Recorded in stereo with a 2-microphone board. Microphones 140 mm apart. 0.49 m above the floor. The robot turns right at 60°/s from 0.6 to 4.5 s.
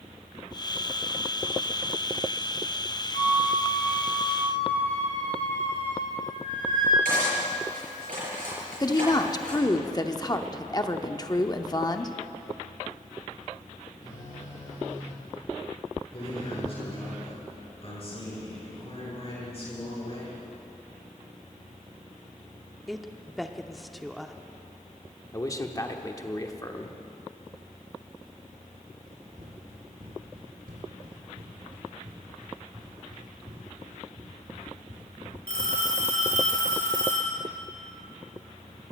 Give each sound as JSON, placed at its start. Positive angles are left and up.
{"t": 3.1, "sound": "a flute", "azimuth_deg": -165, "distance_m": 4.5}
{"t": 7.0, "sound": "cutlery clinking", "side_deg": -75, "distance_m": 6.0}
{"t": 8.8, "sound": "a woman speaking", "side_deg": 30, "distance_m": 0.7}
{"t": 14.0, "sound": "a phone buzzing", "side_deg": 85, "distance_m": 6.0}
{"t": 16.1, "sound": "a man speaking", "side_deg": 45, "distance_m": 7.0}
{"t": 22.9, "sound": "a woman speaking", "side_deg": 0, "distance_m": 0.7}
{"t": 25.3, "sound": "a man speaking", "side_deg": 25, "distance_m": 1.0}
{"t": 29.1, "sound": "running footsteps", "side_deg": -75, "distance_m": 4.5}
{"t": 35.5, "sound": "a phone ringing", "side_deg": 85, "distance_m": 5.5}